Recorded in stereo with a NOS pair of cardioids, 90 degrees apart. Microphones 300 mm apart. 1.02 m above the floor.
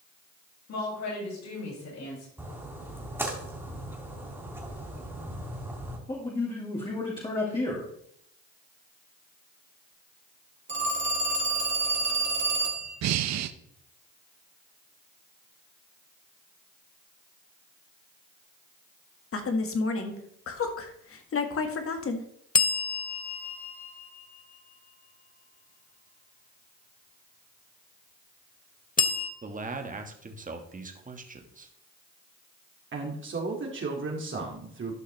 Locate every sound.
0.7 s a woman speaking: 65° left, 6 m
2.4 s a splash: 10° right, 3 m
6.1 s a man speaking: 20° left, 2.5 m
10.7 s a phone ringing: 40° right, 3 m
13.0 s breathing: 60° right, 0.6 m
19.3 s a woman speaking: 50° left, 1.7 m
22.6 s a bell: 30° left, 1.7 m
29.4 s a man speaking: 25° right, 1.7 m
32.9 s a man speaking: 40° right, 2.5 m